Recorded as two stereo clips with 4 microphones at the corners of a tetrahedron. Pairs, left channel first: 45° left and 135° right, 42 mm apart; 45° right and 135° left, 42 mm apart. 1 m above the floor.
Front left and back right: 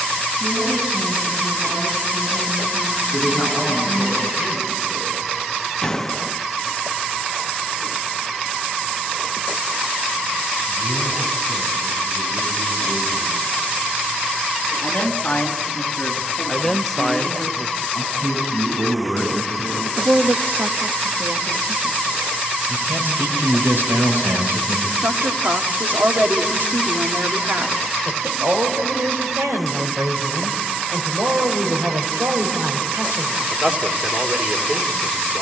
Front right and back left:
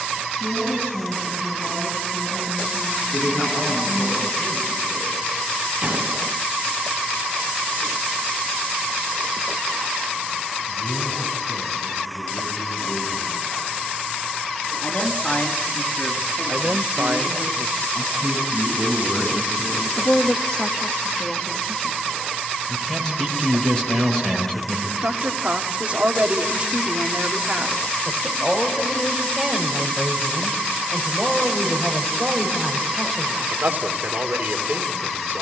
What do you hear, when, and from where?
0.4 s a woman speaking: 45° right, 8.5 m
3.1 s a man speaking: 85° right, 9.5 m
5.8 s an explosion: 115° left, 0.9 m
10.7 s a man speaking: 105° right, 9 m
14.8 s a man speaking: 5° left, 2.5 m
16.5 s a man speaking: 125° left, 0.7 m
17.9 s a man speaking: 105° right, 10 m
20.0 s a woman speaking: 110° right, 1.5 m
22.7 s a man speaking: 115° right, 4.5 m
25.0 s a woman speaking: 170° right, 1.9 m
28.1 s a woman speaking: 130° right, 4.5 m
33.5 s a man speaking: 175° left, 2.5 m